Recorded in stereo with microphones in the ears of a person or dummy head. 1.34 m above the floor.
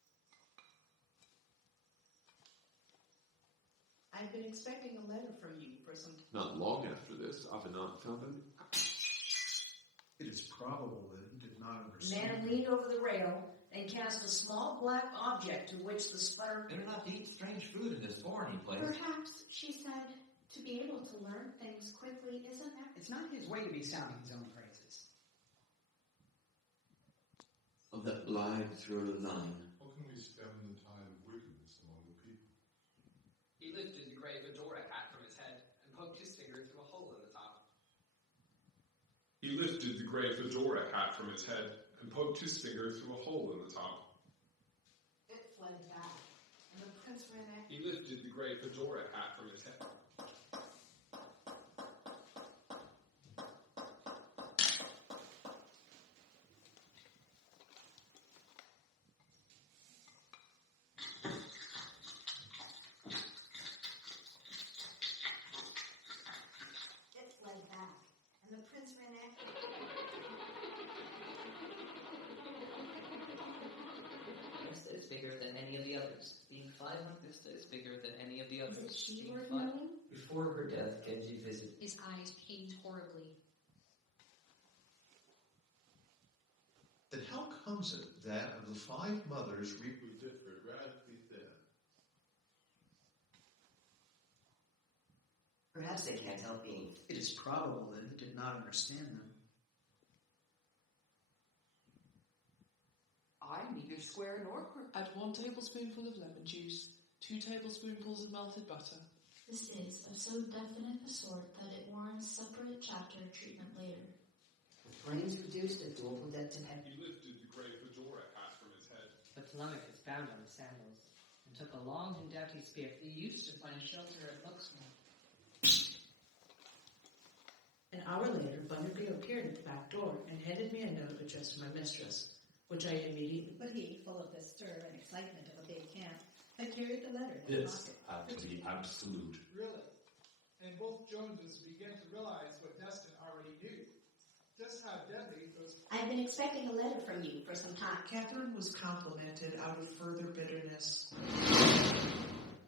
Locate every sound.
4.1 s a woman speaking: 80° left, 0.8 m
6.3 s a man speaking: 70° right (ahead or behind), 0.5 m
8.7 s dishes clattering: 10° right (ahead or behind), 1.5 m
10.2 s a man speaking: 15° left (ahead or behind), 0.7 m
12.0 s a woman speaking: 75° left (ahead or behind), 0.9 m
16.7 s a man speaking: 75° right (ahead or behind), 1.2 m
18.8 s a woman speaking: 20° right (ahead or behind), 1.3 m
22.9 s a man speaking: 35° left (ahead or behind), 0.5 m
27.9 s a man speaking: 10° right (ahead or behind), 0.8 m
29.8 s a man speaking: 30° right (ahead or behind), 1.3 m
33.6 s a man speaking: 5° right (ahead or behind), 1.5 m
39.4 s a man speaking: 65° right (ahead or behind), 0.7 m
45.3 s a woman speaking: 65° right (ahead or behind), 1.7 m
47.7 s a man speaking: 25° right (ahead or behind), 0.8 m
49.8 s tapping: 30° right (ahead or behind), 1.0 m
54.6 s a camera shutter: 65° left (ahead or behind), 0.5 m
61.0 s chewing: 5° left (ahead or behind), 0.7 m
67.1 s a woman speaking: 65° right (ahead or behind), 1.2 m
69.4 s a zipper: centre (ahead or behind), 1.0 m
74.6 s a man speaking: 20° left (ahead or behind), 0.7 m
77.2 s a man speaking: 45° left (ahead or behind), 0.5 m
78.7 s a woman speaking: 45° right (ahead or behind), 0.8 m
80.1 s a man speaking: 60° right (ahead or behind), 1.8 m
81.8 s a woman speaking: 65° left (ahead or behind), 0.6 m
87.1 s a man speaking: 5° left (ahead or behind), 1.0 m
90.0 s a man speaking: 60° right (ahead or behind), 1.0 m
95.7 s a man speaking: 5° right (ahead or behind), 1.6 m
97.1 s a man speaking: 70° left (ahead or behind), 0.7 m
103.4 s a woman speaking: 15° left (ahead or behind), 0.7 m
104.9 s a woman speaking: 35° left (ahead or behind), 0.5 m
109.5 s a woman speaking: 60° right (ahead or behind), 1.6 m
114.8 s a man speaking: 70° right (ahead or behind), 1.8 m
116.8 s a man speaking: 35° right (ahead or behind), 1.1 m
119.3 s a man speaking: centre (ahead or behind), 1.1 m
123.0 s a woman speaking: 5° right (ahead or behind), 1.6 m
125.6 s a clunk: 15° right (ahead or behind), 0.5 m
127.9 s a woman speaking: 60° left (ahead or behind), 0.9 m
133.6 s a woman speaking: 45° right (ahead or behind), 0.6 m
137.4 s a man speaking: 55° right (ahead or behind), 1.6 m
139.5 s a woman speaking: 70° right (ahead or behind), 1.8 m
145.9 s a woman speaking: 65° right (ahead or behind), 2.0 m
148.1 s a woman speaking: 45° right (ahead or behind), 1.3 m
151.1 s a whoosh: 20° right (ahead or behind), 0.9 m